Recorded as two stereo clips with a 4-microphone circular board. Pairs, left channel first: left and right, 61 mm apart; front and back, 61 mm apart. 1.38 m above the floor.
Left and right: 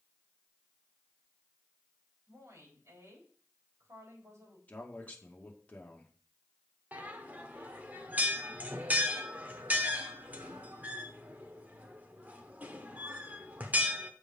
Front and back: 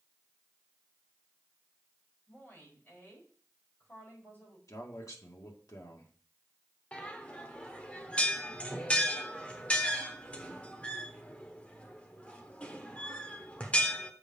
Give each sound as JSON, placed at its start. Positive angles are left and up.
{"t": 2.3, "sound": "a woman speaking", "azimuth_deg": -55, "distance_m": 3.5}
{"t": 4.7, "sound": "a man speaking", "azimuth_deg": 30, "distance_m": 1.9}
{"t": 6.9, "sound": "a bell", "azimuth_deg": -55, "distance_m": 1.1}